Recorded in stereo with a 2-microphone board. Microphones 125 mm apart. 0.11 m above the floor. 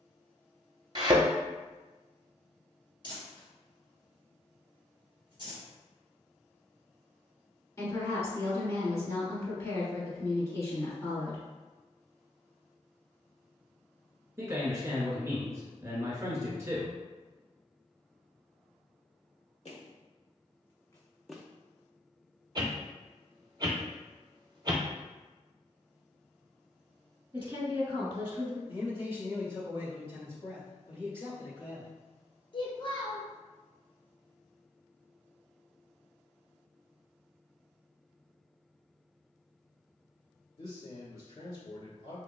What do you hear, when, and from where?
0.9 s a thud: 35° right (ahead or behind), 0.7 m
3.0 s crumpling: 40° left (ahead or behind), 1.8 m
7.8 s a woman speaking: 25° left (ahead or behind), 1.6 m
14.4 s a man speaking: 25° right (ahead or behind), 1.3 m
19.6 s footsteps: 60° left (ahead or behind), 1.5 m; by 21.5 s 10° right (ahead or behind), 0.6 m
22.6 s a whoosh: 40° right (ahead or behind), 0.7 m
27.3 s a woman speaking: 20° right (ahead or behind), 1.3 m
28.7 s a man speaking: 50° left (ahead or behind), 1.8 m
32.5 s a child speaking: 45° left (ahead or behind), 0.9 m
40.6 s a man speaking: 45° left (ahead or behind), 1.7 m